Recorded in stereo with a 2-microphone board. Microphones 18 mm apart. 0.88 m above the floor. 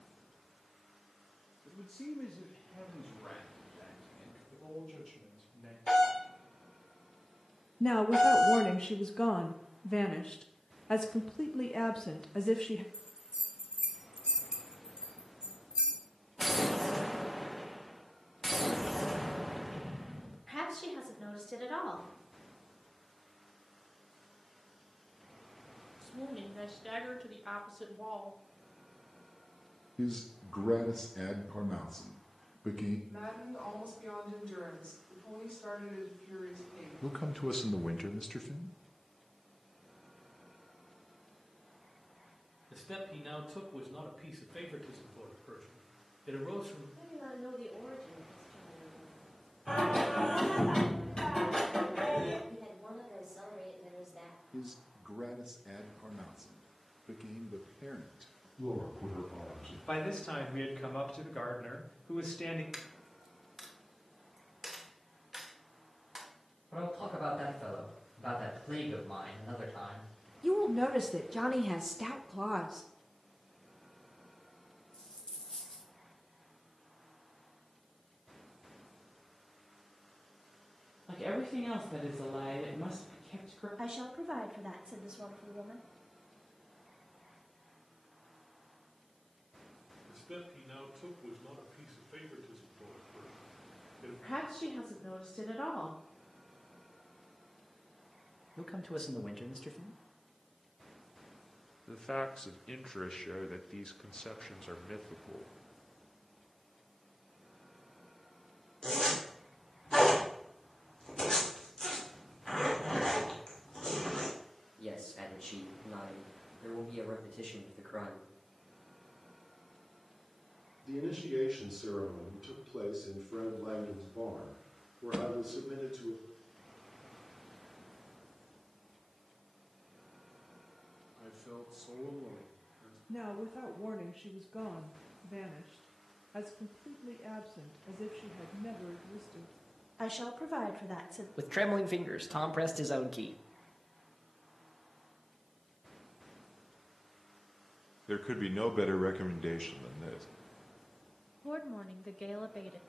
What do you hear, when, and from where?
1.6 s a man speaking: 50° left (ahead or behind), 0.8 m; by 4.4 s 30° left (ahead or behind), 2.5 m
4.5 s a man speaking: 40° left (ahead or behind), 3 m
5.9 s a doorbell: 50° left (ahead or behind), 4 m
7.8 s a woman speaking: 40° left (ahead or behind), 0.6 m
12.9 s a bell: 50° right (ahead or behind), 0.8 m
16.4 s an explosion: centre (ahead or behind), 0.9 m
20.5 s a woman speaking: 30° left (ahead or behind), 1.5 m
26.0 s a woman speaking: 5° right (ahead or behind), 1.3 m
30.0 s a man speaking: 25° left (ahead or behind), 0.8 m
33.1 s a woman speaking: 80° left, 4 m
37.0 s a man speaking: 25° left (ahead or behind), 0.6 m
42.7 s a man speaking: 5° left (ahead or behind), 1.4 m
47.0 s a woman speaking: 70° left (ahead or behind), 2.5 m
49.7 s singing: 50° left (ahead or behind), 4.5 m
52.5 s a woman speaking: 5° right (ahead or behind), 3 m
54.5 s a man speaking: 25° right (ahead or behind), 0.8 m
58.6 s a man speaking: 30° left (ahead or behind), 4 m
59.9 s a man speaking: 70° left (ahead or behind), 1.3 m
62.7 s a dropped coin: 15° right (ahead or behind), 1.0 m
66.7 s a man speaking: 80° left, 3.5 m
70.4 s a woman speaking: 20° right (ahead or behind), 0.6 m
74.9 s a dropped coin: 50° left (ahead or behind), 2.5 m
81.1 s a woman speaking: 40° left (ahead or behind), 1.2 m
83.8 s a woman speaking: 45° right (ahead or behind), 0.9 m
90.1 s a man speaking: 25° right (ahead or behind), 1.5 m
94.2 s a woman speaking: 75° left (ahead or behind), 1.0 m
98.6 s a man speaking: 35° left (ahead or behind), 0.8 m
101.9 s a man speaking: 50° left (ahead or behind), 0.6 m
108.8 s a zipper: 45° left (ahead or behind), 1.9 m
114.8 s a man speaking: 60° left (ahead or behind), 1.7 m
120.8 s a man speaking: 20° right (ahead or behind), 3.5 m
125.1 s a thud: 70° right (ahead or behind), 0.7 m
131.2 s a man speaking: 5° right (ahead or behind), 1.3 m
133.1 s a woman speaking: centre (ahead or behind), 0.6 m
140.0 s a woman speaking: 10° left (ahead or behind), 0.8 m
141.4 s a man speaking: 10° right (ahead or behind), 0.6 m
148.1 s a man speaking: 30° left (ahead or behind), 0.5 m
151.4 s a woman speaking: 55° left (ahead or behind), 0.6 m